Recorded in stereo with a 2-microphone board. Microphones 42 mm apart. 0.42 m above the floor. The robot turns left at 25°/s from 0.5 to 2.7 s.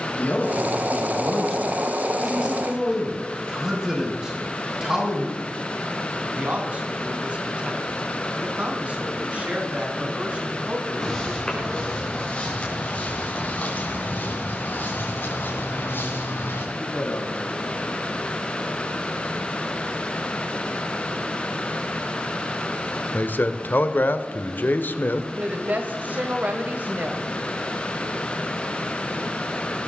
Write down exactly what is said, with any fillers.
No, peaceful, confident, tolerant. The opposite is discontent. The conversely, they share that aversion to culture. They said, telegraph to J. Smith. They're the best external remedies, no.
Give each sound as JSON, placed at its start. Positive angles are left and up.
{"t": 0.2, "sound": "a man speaking", "azimuth_deg": 35, "distance_m": 6.0}
{"t": 6.3, "sound": "a man speaking", "side_deg": -35, "distance_m": 3.0}
{"t": 11.0, "sound": "footsteps", "side_deg": 15, "distance_m": 5.5}
{"t": 16.7, "sound": "a man speaking", "side_deg": 75, "distance_m": 4.5}
{"t": 23.1, "sound": "a man speaking", "side_deg": 50, "distance_m": 1.2}
{"t": 25.4, "sound": "a woman speaking", "side_deg": -40, "distance_m": 1.8}